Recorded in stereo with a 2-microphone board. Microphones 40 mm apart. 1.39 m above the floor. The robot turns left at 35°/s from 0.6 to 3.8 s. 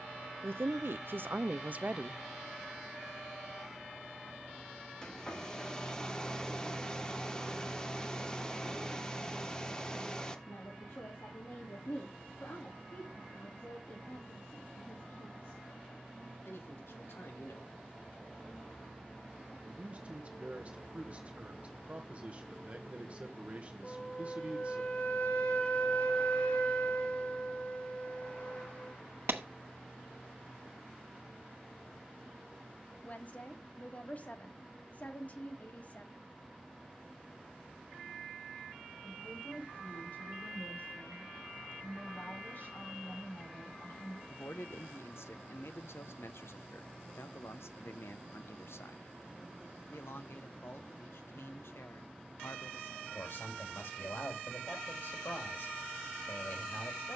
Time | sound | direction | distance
0.4 | a woman speaking | 95° right | 0.6 m
5.0 | a hair dryer | 20° left (ahead or behind) | 1.1 m
10.5 | a woman speaking | 70° left (ahead or behind) | 3 m
16.4 | a man speaking | 70° left (ahead or behind) | 2.5 m
19.6 | a man speaking | 35° right (ahead or behind) | 1.1 m
23.8 | a flute | 35° left (ahead or behind) | 1.2 m
29.3 | a clap | 70° right (ahead or behind) | 1.4 m
33.0 | a woman speaking | 40° left (ahead or behind) | 1.6 m
39.0 | a woman speaking | 50° left (ahead or behind) | 7 m
44.3 | a man speaking | 75° left (ahead or behind) | 0.7 m
49.9 | a man speaking | 70° left (ahead or behind) | 1.0 m
53.0 | a man speaking | 65° left (ahead or behind) | 3.5 m